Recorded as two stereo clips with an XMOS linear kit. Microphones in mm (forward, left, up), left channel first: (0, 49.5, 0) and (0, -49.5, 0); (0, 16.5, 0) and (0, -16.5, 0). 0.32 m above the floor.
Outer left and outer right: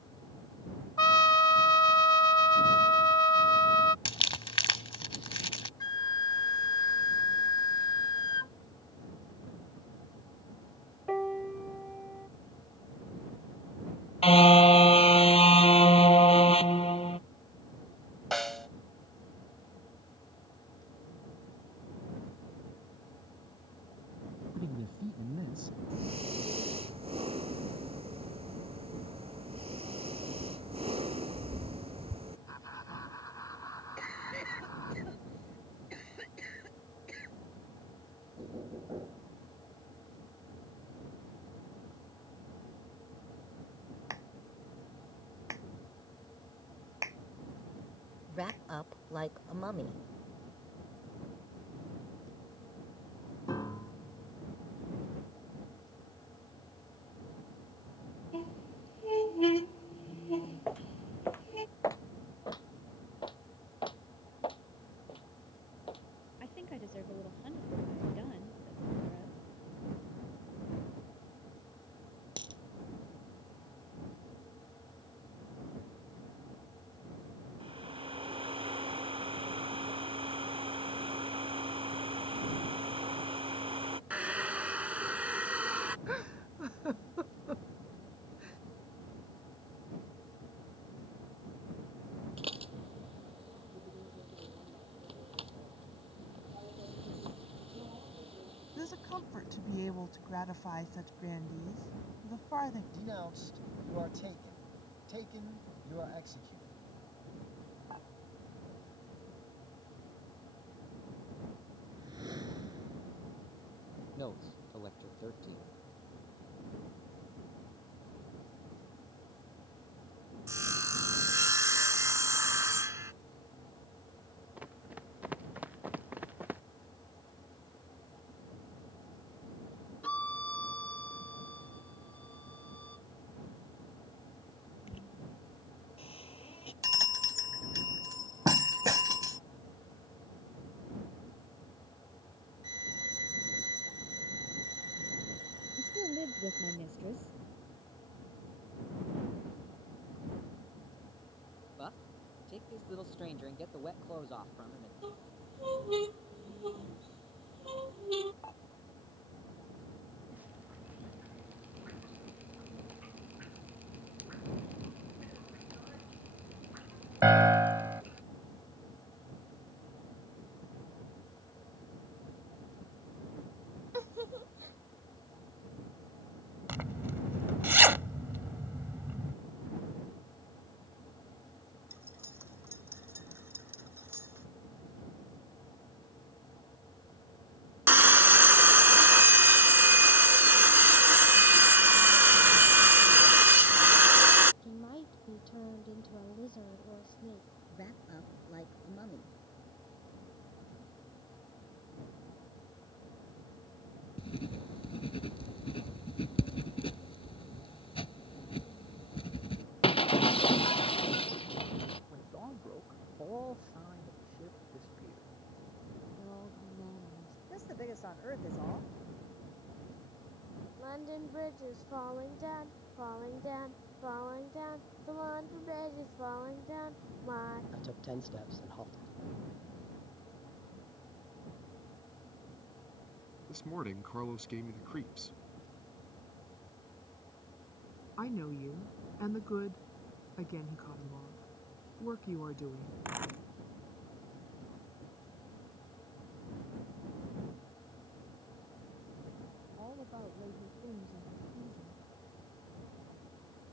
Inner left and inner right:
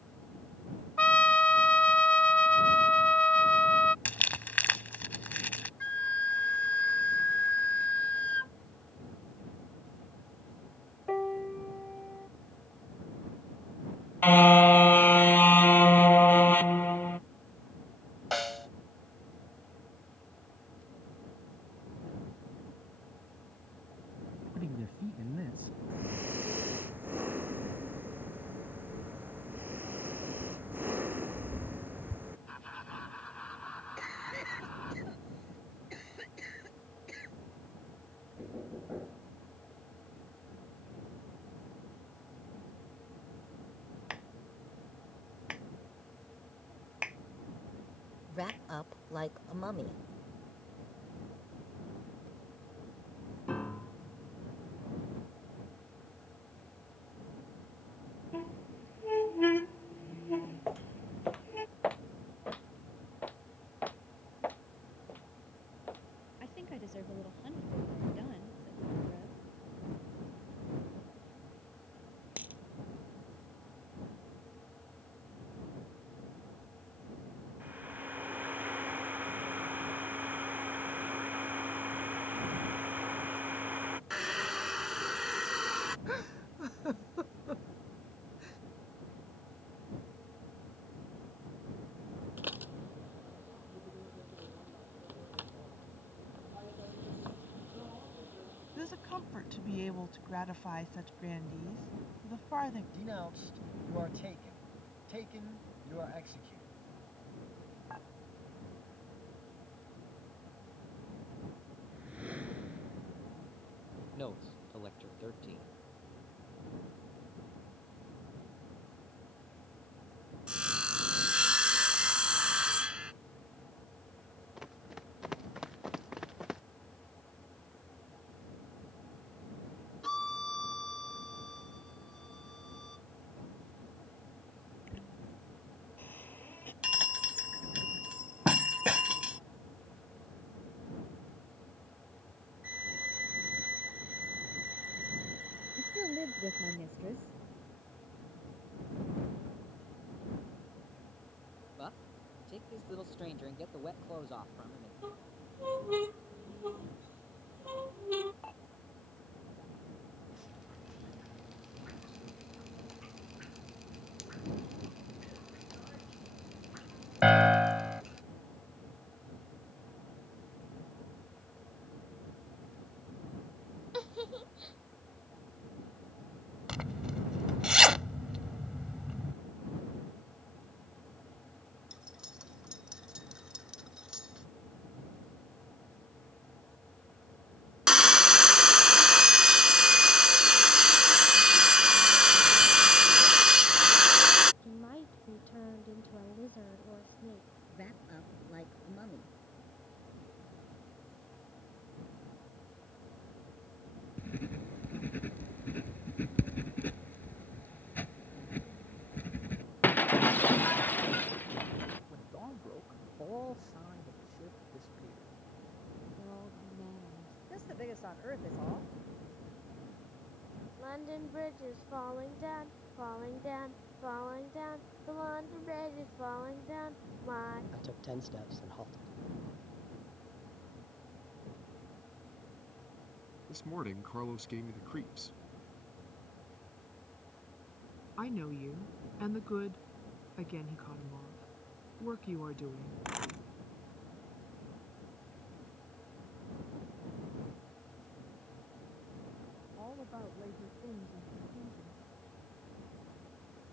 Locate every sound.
1.0 s a trumpet: 45° left (ahead or behind)
4.0 s crumpling: 65° left (ahead or behind)
5.8 s a flute: 50° left (ahead or behind)
11.1 s a piano: centre (ahead or behind)
14.2 s a car horn: 85° left
18.3 s a snare drum: 5° left (ahead or behind)
24.5 s a man speaking: 60° right (ahead or behind)
25.9 s breathing: 75° right (ahead or behind)
32.5 s laughter: 35° left (ahead or behind)
34.0 s a cough: 10° left (ahead or behind)
38.4 s knocking: 50° right (ahead or behind)
44.1 s a clap: 35° right (ahead or behind)
48.3 s a woman speaking: 10° right (ahead or behind)
53.5 s a piano: 40° left (ahead or behind)
58.3 s a squeak: 80° left
60.7 s footsteps: 10° left (ahead or behind); by 66.0 s 65° left (ahead or behind)
66.4 s a woman speaking: 15° left (ahead or behind)
72.4 s a dropped coin: 55° right (ahead or behind)
77.6 s a hair dryer: 65° right (ahead or behind)
84.1 s a hair dryer: 15° right (ahead or behind)
86.1 s a giggle: 10° right (ahead or behind)
92.4 s dishes clattering: 80° right
98.8 s a woman speaking: 35° left (ahead or behind)
102.9 s a man speaking: 45° right (ahead or behind)
107.9 s dishes clattering: 60° right (ahead or behind)
111.8 s a whoosh: 45° right (ahead or behind)
114.2 s a man speaking: 40° left (ahead or behind)
120.5 s sawing: 30° right (ahead or behind)
124.6 s running footsteps: 15° right (ahead or behind); by 126.6 s 20° right (ahead or behind)
130.0 s a violin: 15° left (ahead or behind)
134.9 s a squeak: 80° left
136.8 s a bell: 35° right (ahead or behind)
142.6 s a violin: 50° right (ahead or behind)
145.8 s a woman speaking: 80° right
151.8 s a man speaking: 5° left (ahead or behind)
155.0 s a squeak: 75° right (ahead or behind)
158.4 s dishes clattering: 35° left (ahead or behind)
160.3 s dripping: 15° right (ahead or behind)
167.2 s a piano: 35° right (ahead or behind)
173.9 s a giggle: 25° right (ahead or behind)
176.7 s a zipper: 20° right (ahead or behind)
181.9 s cutlery clinking: 25° right (ahead or behind)
187.9 s sawing: 25° right (ahead or behind)
194.6 s a woman speaking: 55° left (ahead or behind)
197.7 s a woman speaking: 40° left (ahead or behind)
204.2 s writing: 70° left (ahead or behind)
209.8 s breaking glass: 70° left (ahead or behind)
212.1 s a man speaking: 10° right (ahead or behind)
216.2 s a woman speaking: 35° left (ahead or behind)
217.5 s a woman speaking: 30° left (ahead or behind)
220.8 s singing: 40° right (ahead or behind)
227.7 s a man speaking: 10° left (ahead or behind)
233.5 s a man speaking: 5° left (ahead or behind)
238.2 s a woman speaking: 35° left (ahead or behind)
243.1 s a camera shutter: 20° right (ahead or behind)
249.8 s a woman speaking: 70° right (ahead or behind)